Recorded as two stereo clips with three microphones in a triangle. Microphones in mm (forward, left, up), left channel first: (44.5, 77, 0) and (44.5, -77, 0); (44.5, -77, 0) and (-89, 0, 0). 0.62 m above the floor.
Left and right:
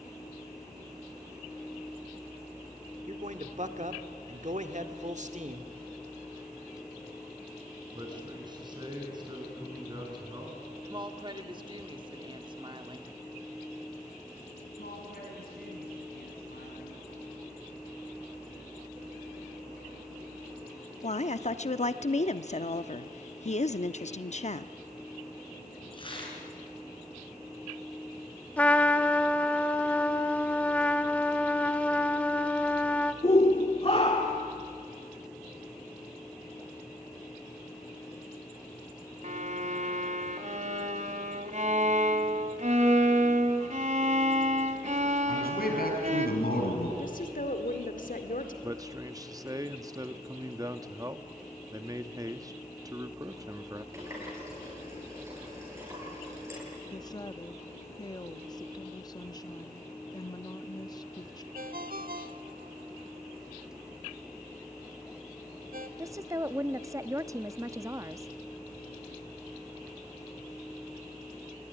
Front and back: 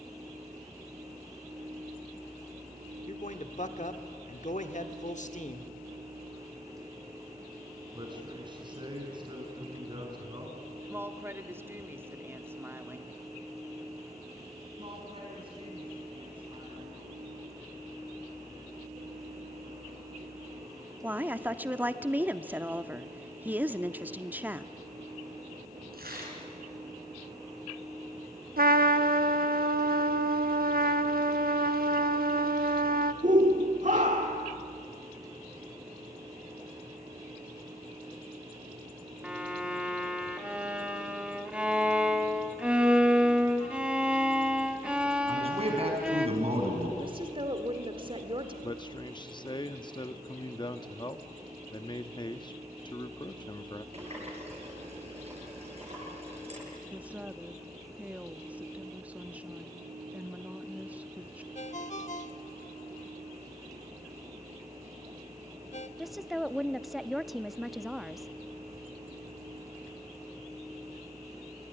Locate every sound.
3.1 s a man speaking: 60° right, 1.5 m
7.9 s a man speaking: 150° right, 5.5 m
10.9 s a woman speaking: 140° right, 1.5 m
14.8 s a woman speaking: 95° left, 5.5 m
21.0 s a woman speaking: 75° left, 0.8 m
25.9 s tearing paper: 145° left, 5 m
28.6 s a trumpet: 170° left, 0.7 m
33.2 s a shout: 135° left, 1.3 m
39.2 s a violin: 125° right, 1.3 m
45.3 s a man speaking: 100° left, 6 m
47.0 s a woman speaking: 100° left, 2 m
48.6 s a man speaking: 50° right, 0.8 m
53.9 s a running tap: 160° right, 8.5 m
56.9 s a woman speaking: 85° left, 0.7 m
61.5 s a ringtone: 70° right, 0.9 m
66.0 s a woman speaking: 125° right, 0.6 m